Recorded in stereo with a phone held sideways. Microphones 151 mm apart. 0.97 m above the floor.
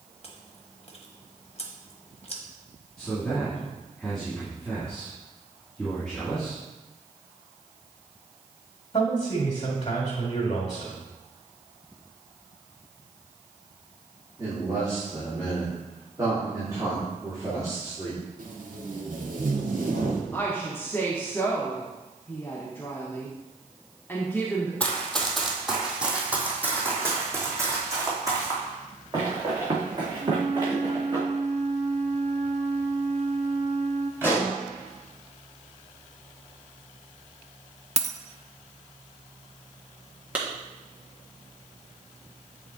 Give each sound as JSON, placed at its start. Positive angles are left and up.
{"t": 0.2, "sound": "chewing", "side_deg": 45, "distance_m": 1.1}
{"t": 3.0, "sound": "a man speaking", "side_deg": 5, "distance_m": 2.5}
{"t": 8.9, "sound": "a man speaking", "side_deg": 35, "distance_m": 2.0}
{"t": 14.4, "sound": "a man speaking", "side_deg": -25, "distance_m": 3.0}
{"t": 18.4, "sound": "tape being pulled", "side_deg": -70, "distance_m": 1.4}
{"t": 20.3, "sound": "a woman speaking", "side_deg": 15, "distance_m": 1.1}
{"t": 24.8, "sound": "running footsteps", "side_deg": 10, "distance_m": 1.4}
{"t": 30.2, "sound": "a flute", "side_deg": -50, "distance_m": 0.6}
{"t": 34.2, "sound": "a pop", "side_deg": -15, "distance_m": 3.5}
{"t": 38.0, "sound": "a dropped coin", "side_deg": -50, "distance_m": 0.5}
{"t": 40.4, "sound": "a clap", "side_deg": -10, "distance_m": 1.4}